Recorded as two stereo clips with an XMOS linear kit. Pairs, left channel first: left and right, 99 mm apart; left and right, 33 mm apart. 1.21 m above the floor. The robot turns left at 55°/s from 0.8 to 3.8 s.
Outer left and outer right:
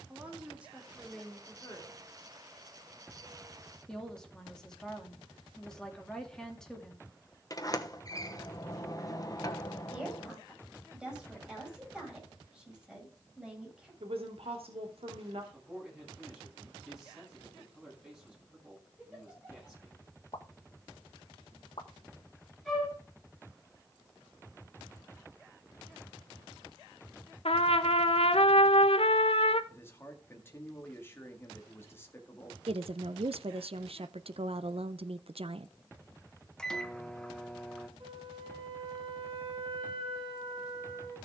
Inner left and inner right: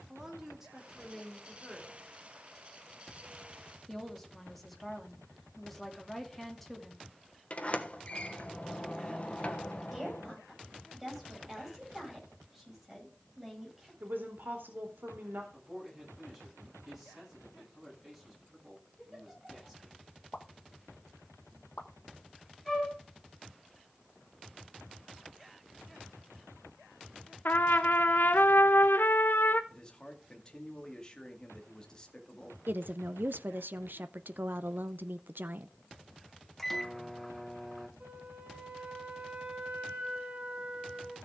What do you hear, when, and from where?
0.1 s a woman speaking: 165° right, 3.5 m; by 2.0 s 130° left, 3.5 m
3.9 s a woman speaking: 5° left (ahead or behind), 2.5 m
7.5 s a sliding door: 40° left (ahead or behind), 1.1 m
9.9 s a woman speaking: 10° right (ahead or behind), 6.5 m
14.0 s a woman speaking: 80° right, 3 m
15.5 s a man speaking: 10° right (ahead or behind), 9.5 m
19.0 s a giggle: 20° right (ahead or behind), 8 m
20.3 s a pop: 65° left (ahead or behind), 1.4 m
22.6 s a flute: centre (ahead or behind), 5.5 m
27.4 s a trumpet: 80° left, 0.8 m
29.7 s a man speaking: 25° left (ahead or behind), 2.5 m
32.7 s a woman speaking: 80° right, 0.5 m
36.6 s a microwave: 5° left (ahead or behind), 1.0 m
38.0 s a flute: 55° right (ahead or behind), 3.5 m